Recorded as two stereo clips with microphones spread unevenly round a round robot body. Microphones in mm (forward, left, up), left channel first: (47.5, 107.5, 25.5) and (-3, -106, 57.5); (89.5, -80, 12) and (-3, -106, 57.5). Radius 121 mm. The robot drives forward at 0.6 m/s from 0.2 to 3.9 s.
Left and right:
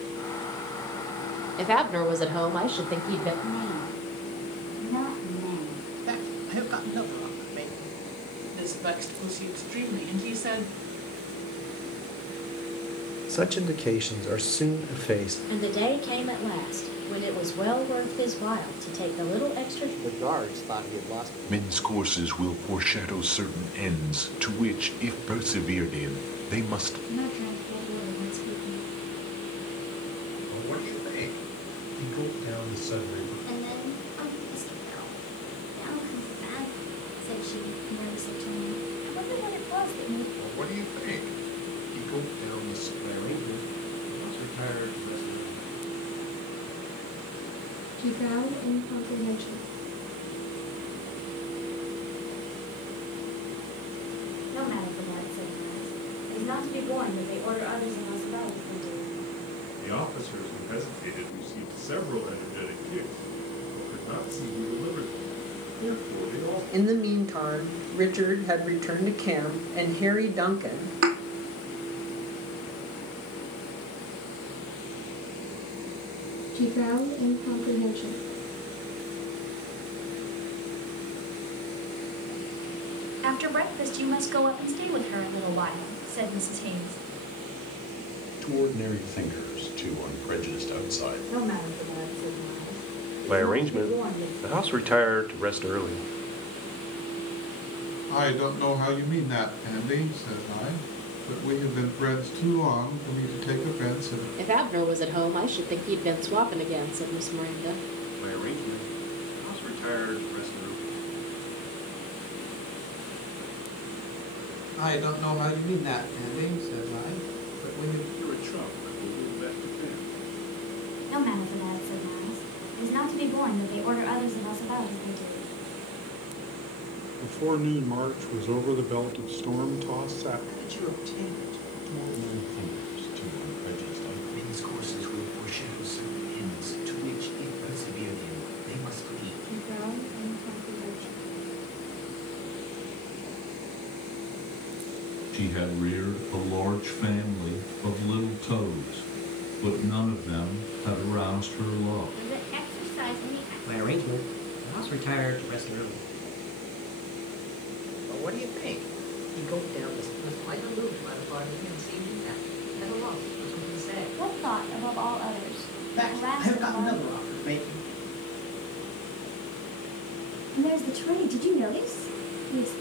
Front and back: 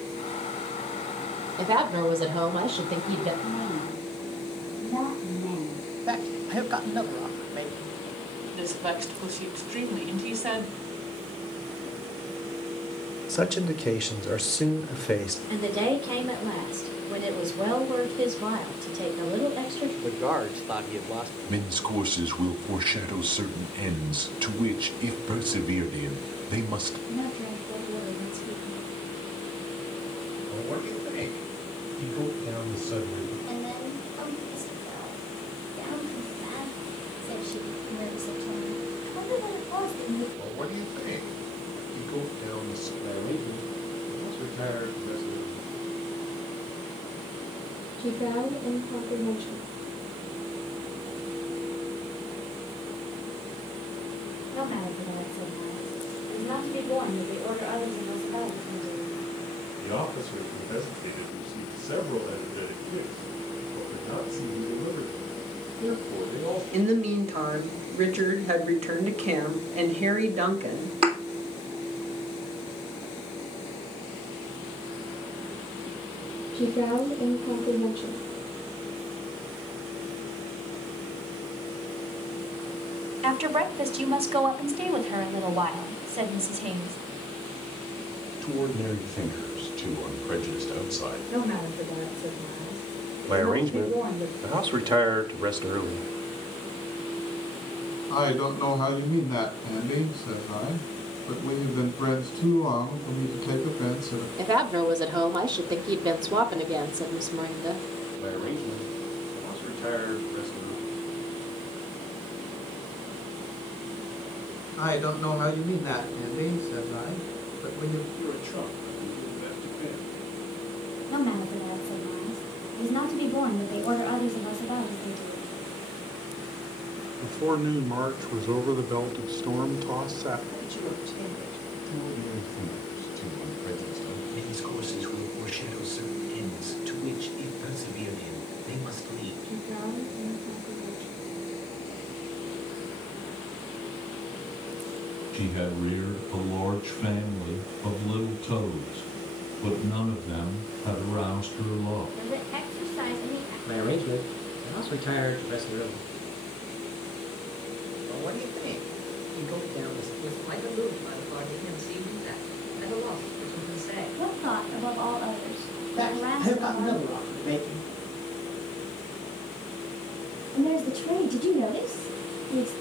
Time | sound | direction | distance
1.6 | a woman speaking | 135° left | 0.9 m
3.4 | a woman speaking | 75° left | 3 m
6.1 | a man speaking | 120° right | 1.8 m
8.5 | a woman speaking | 150° right | 2.5 m
13.3 | a man speaking | 10° left | 0.9 m
15.5 | a woman speaking | 135° left | 1.8 m
20.0 | a man speaking | 35° right | 0.8 m
21.5 | a man speaking | 160° left | 0.9 m
27.1 | a woman speaking | 95° left | 4.5 m
30.5 | a man speaking | 90° left | 5.5 m
33.5 | a woman speaking | 95° left | 5 m
39.0 | a woman speaking | 35° left | 1.9 m
40.4 | a man speaking | 95° left | 2 m
43.0 | a man speaking | 45° left | 3 m
48.0 | a woman speaking | 85° left | 4.5 m
54.5 | a woman speaking | 95° left | 5 m
59.8 | a man speaking | 55° left | 3.5 m
66.7 | a woman speaking | straight behind | 1.5 m
71.0 | a thud | 155° right | 2.0 m
76.5 | a woman speaking | 85° left | 4.5 m
83.2 | a woman speaking | 140° right | 1.8 m
88.4 | a man speaking | 70° left | 1.8 m
91.3 | a woman speaking | 170° left | 4 m
93.3 | a man speaking | 160° left | 0.9 m
98.1 | a man speaking | 45° left | 3 m
104.4 | a woman speaking | 110° right | 0.9 m
108.2 | a man speaking | 95° left | 3 m
114.8 | a man speaking | 35° left | 2 m
118.2 | a man speaking | 90° left | 5 m
121.1 | a woman speaking | 55° left | 2.5 m
127.2 | a man speaking | 120° right | 0.9 m
130.5 | a woman speaking | 70° left | 4.5 m
131.9 | a man speaking | 30° left | 1.6 m
134.3 | a man speaking | 175° left | 3.5 m
139.4 | a woman speaking | 145° left | 2 m
145.3 | a man speaking | 90° left | 6 m
152.2 | a woman speaking | 110° left | 2 m
153.7 | a man speaking | 45° left | 3.5 m
158.1 | a man speaking | 145° left | 1.3 m
160.2 | a man speaking | 165° left | 4 m
164.2 | a woman speaking | 160° left | 3 m
166.0 | a man speaking | 75° left | 3 m
170.5 | a woman speaking | 50° left | 4 m